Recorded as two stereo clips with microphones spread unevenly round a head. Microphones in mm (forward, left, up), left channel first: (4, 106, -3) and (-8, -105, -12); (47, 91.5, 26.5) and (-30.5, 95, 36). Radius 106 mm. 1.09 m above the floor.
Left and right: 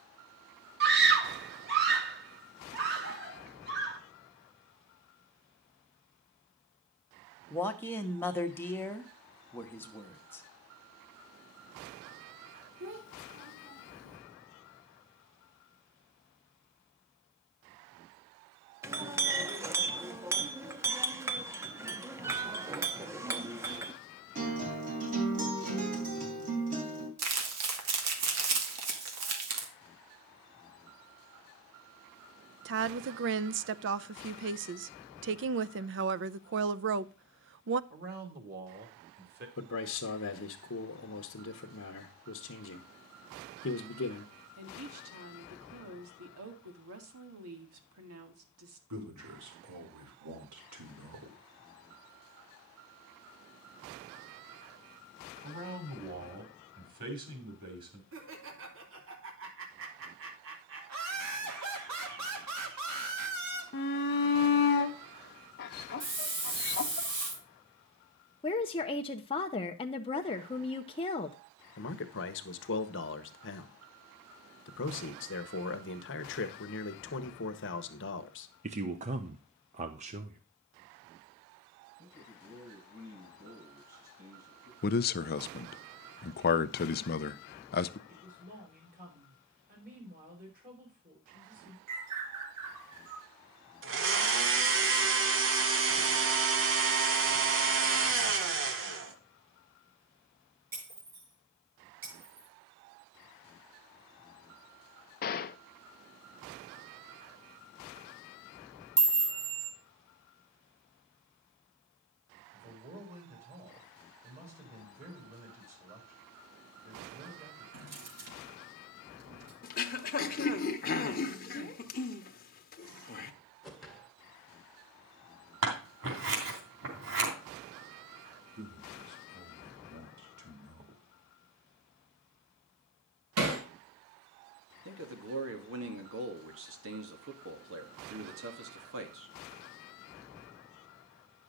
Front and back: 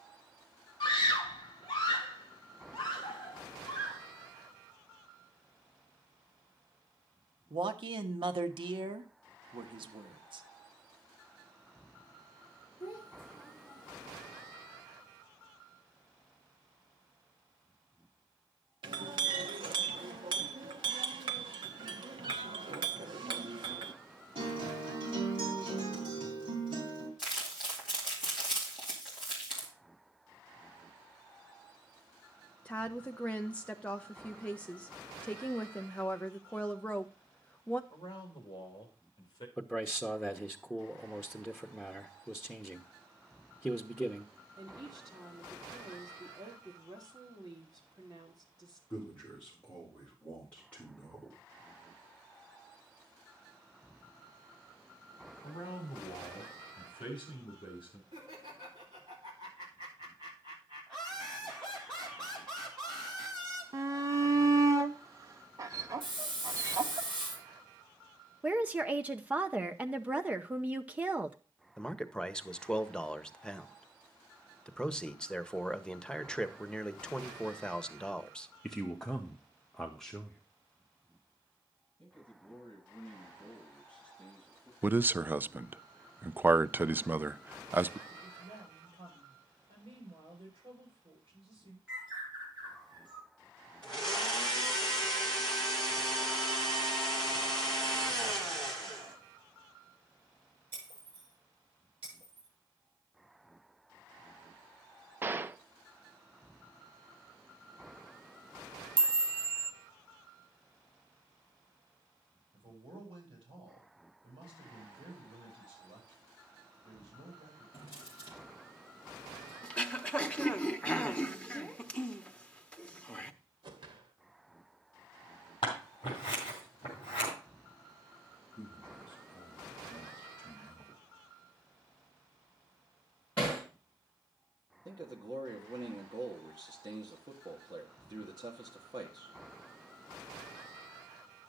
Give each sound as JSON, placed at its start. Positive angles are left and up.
{"t": 0.8, "sound": "a scream", "azimuth_deg": -50, "distance_m": 1.7}
{"t": 7.5, "sound": "a man speaking", "azimuth_deg": 170, "distance_m": 1.2}
{"t": 12.8, "sound": "a child speaking", "azimuth_deg": -60, "distance_m": 2.5}
{"t": 18.8, "sound": "a clink", "azimuth_deg": -170, "distance_m": 0.8}
{"t": 24.4, "sound": "a guitar", "azimuth_deg": -150, "distance_m": 3.5}
{"t": 27.2, "sound": "crumpling", "azimuth_deg": -95, "distance_m": 2.5}
{"t": 32.6, "sound": "a woman speaking", "azimuth_deg": -75, "distance_m": 0.5}
{"t": 37.9, "sound": "a man speaking", "azimuth_deg": -50, "distance_m": 2.5}
{"t": 39.6, "sound": "a man speaking", "azimuth_deg": 85, "distance_m": 1.1}
{"t": 44.6, "sound": "a woman speaking", "azimuth_deg": -115, "distance_m": 2.0}
{"t": 48.9, "sound": "a man speaking", "azimuth_deg": -85, "distance_m": 4.0}
{"t": 55.4, "sound": "a man speaking", "azimuth_deg": -40, "distance_m": 2.5}
{"t": 58.1, "sound": "laughter", "azimuth_deg": -125, "distance_m": 3.0}
{"t": 60.9, "sound": "laughter", "azimuth_deg": -85, "distance_m": 2.5}
{"t": 63.7, "sound": "a shout", "azimuth_deg": 135, "distance_m": 0.8}
{"t": 66.0, "sound": "a hiss", "azimuth_deg": -105, "distance_m": 6.0}
{"t": 68.4, "sound": "a woman speaking", "azimuth_deg": 115, "distance_m": 0.7}
{"t": 71.8, "sound": "a man speaking", "azimuth_deg": 70, "distance_m": 1.1}
{"t": 78.6, "sound": "a man speaking", "azimuth_deg": -70, "distance_m": 0.8}
{"t": 82.0, "sound": "a man speaking", "azimuth_deg": -115, "distance_m": 7.0}
{"t": 84.8, "sound": "a man speaking", "azimuth_deg": 110, "distance_m": 0.5}
{"t": 88.1, "sound": "a woman speaking", "azimuth_deg": -145, "distance_m": 5.5}
{"t": 91.9, "sound": "a bird", "azimuth_deg": -95, "distance_m": 5.5}
{"t": 93.8, "sound": "a blender", "azimuth_deg": -90, "distance_m": 1.5}
{"t": 100.7, "sound": "breaking glass", "azimuth_deg": -145, "distance_m": 7.0}
{"t": 105.2, "sound": "a gunshot", "azimuth_deg": 120, "distance_m": 0.5}
{"t": 109.0, "sound": "a chime", "azimuth_deg": -165, "distance_m": 1.1}
{"t": 112.5, "sound": "a man speaking", "azimuth_deg": -150, "distance_m": 6.0}
{"t": 117.7, "sound": "a drawer", "azimuth_deg": -75, "distance_m": 4.5}
{"t": 119.6, "sound": "throat clearing", "azimuth_deg": 70, "distance_m": 0.9}
{"t": 123.6, "sound": "a whoosh", "azimuth_deg": 175, "distance_m": 1.8}
{"t": 125.6, "sound": "scissors", "azimuth_deg": -65, "distance_m": 3.5}
{"t": 128.6, "sound": "a man speaking", "azimuth_deg": -50, "distance_m": 3.0}
{"t": 133.4, "sound": "hammering", "azimuth_deg": -85, "distance_m": 4.5}
{"t": 134.8, "sound": "a man speaking", "azimuth_deg": -120, "distance_m": 1.8}